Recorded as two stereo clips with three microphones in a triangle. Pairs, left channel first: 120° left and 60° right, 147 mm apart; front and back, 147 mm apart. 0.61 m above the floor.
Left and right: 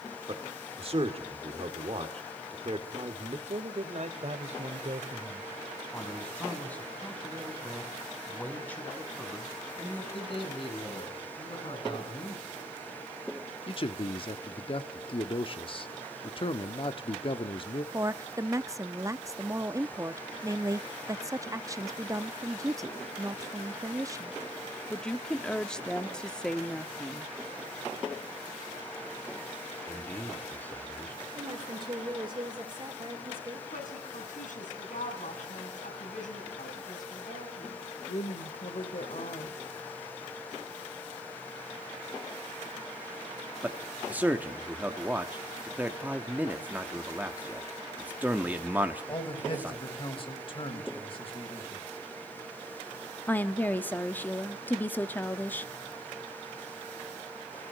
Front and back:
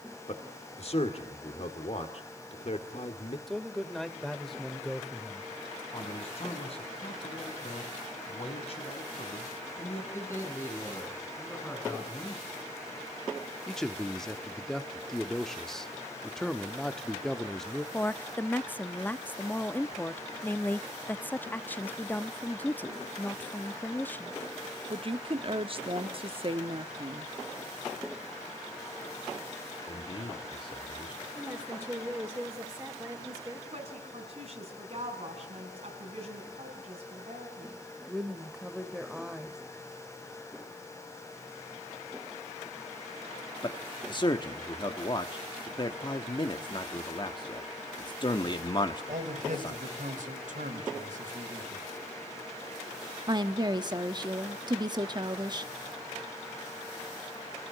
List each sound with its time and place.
0.3 s a man speaking: 25° right, 2 m
3.5 s a man speaking: 85° right, 1.7 m
5.9 s a man speaking: 40° left, 5 m
10.1 s a man speaking: 70° left, 6.5 m
13.7 s a man speaking: 85° left, 1.0 m
17.9 s a woman speaking: 55° right, 0.5 m
24.9 s a woman speaking: 160° right, 1.1 m
29.9 s a man speaking: 45° left, 1.7 m
31.4 s a woman speaking: 105° right, 2.5 m
33.7 s a woman speaking: 140° left, 6.5 m
38.1 s a woman speaking: 95° left, 2.0 m
43.6 s a man speaking: 10° left, 1.3 m
49.1 s a man speaking: 165° left, 3.5 m
53.3 s a woman speaking: 175° right, 1.2 m